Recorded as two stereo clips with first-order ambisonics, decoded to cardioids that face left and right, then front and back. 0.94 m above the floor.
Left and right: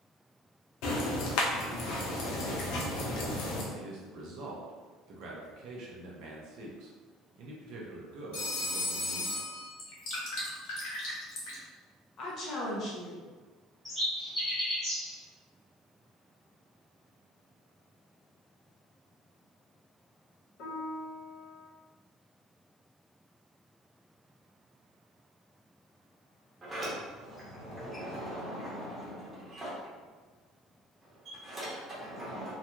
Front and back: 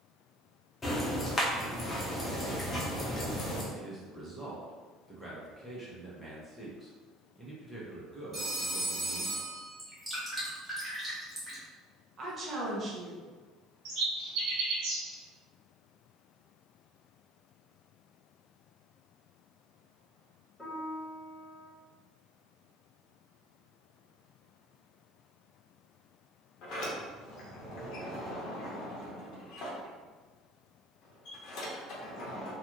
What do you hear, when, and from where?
0.8 s ticking: 75° left, 0.7 m
3.7 s a man speaking: 95° right, 0.7 m
8.3 s a phone ringing: 110° left, 1.4 m
9.8 s dripping: 95° left, 0.9 m
12.2 s a woman speaking: 125° left, 0.6 m
13.8 s a bird: 175° right, 1.5 m
20.6 s a piano: 75° left, 1.1 m
26.6 s a sliding door: 20° right, 0.7 m